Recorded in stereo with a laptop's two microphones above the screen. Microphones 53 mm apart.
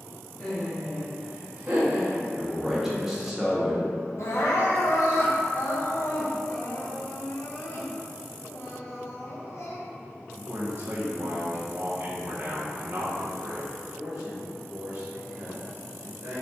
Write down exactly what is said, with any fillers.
Right to Missus Selwood. I'm going to tell you why I won't walk anywhere now. I'm not afraid.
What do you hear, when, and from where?
0.4 s laughter: 15° left (ahead or behind), 1.1 m; by 2.3 s 45° right (ahead or behind), 1.4 m
2.4 s a man speaking: 10° right (ahead or behind), 0.6 m
4.2 s crying: 55° left (ahead or behind), 0.5 m
10.3 s a man speaking: 50° right (ahead or behind), 0.6 m
13.9 s a man speaking: 65° right (ahead or behind), 1.2 m